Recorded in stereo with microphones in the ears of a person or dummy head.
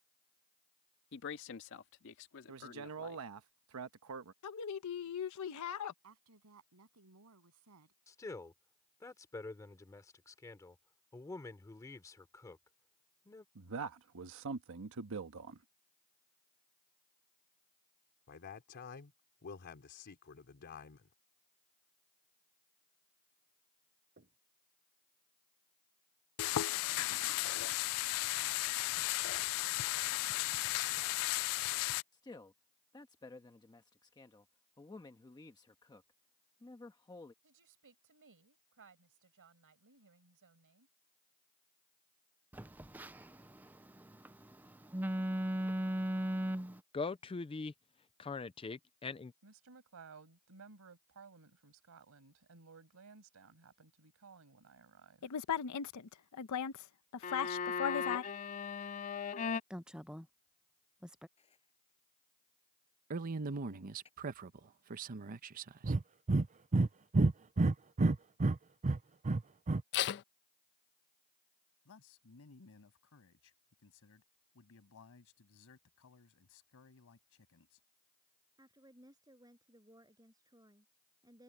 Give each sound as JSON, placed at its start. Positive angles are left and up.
{"t": 1.1, "sound": "a man speaking", "side_deg": 60}
{"t": 2.5, "sound": "a man speaking", "side_deg": -80}
{"t": 4.4, "sound": "a woman speaking", "side_deg": 80}
{"t": 6.0, "sound": "a woman speaking", "side_deg": -85}
{"t": 8.1, "sound": "a man speaking", "side_deg": 15}
{"t": 13.6, "sound": "a man speaking", "side_deg": -75}
{"t": 18.3, "sound": "a man speaking", "side_deg": 55}
{"t": 24.2, "sound": "knocking", "side_deg": -45}
{"t": 26.4, "sound": "frying", "side_deg": 65}
{"t": 32.1, "sound": "a man speaking", "side_deg": 15}
{"t": 37.4, "sound": "a woman speaking", "side_deg": -70}
{"t": 42.5, "sound": "a phone buzzing", "side_deg": -10}
{"t": 46.9, "sound": "a man speaking", "side_deg": 25}
{"t": 49.4, "sound": "a woman speaking", "side_deg": -85}
{"t": 55.2, "sound": "a woman speaking", "side_deg": 85}
{"t": 57.2, "sound": "a violin", "side_deg": 45}
{"t": 59.7, "sound": "a woman speaking", "side_deg": -5}
{"t": 61.4, "sound": "dishes clattering", "side_deg": 25}
{"t": 63.1, "sound": "a man speaking", "side_deg": -45}
{"t": 65.8, "sound": "breathing", "side_deg": -35}
{"t": 69.9, "sound": "tape being pulled", "side_deg": 60}
{"t": 71.8, "sound": "a man speaking", "side_deg": 75}
{"t": 78.6, "sound": "a woman speaking", "side_deg": -15}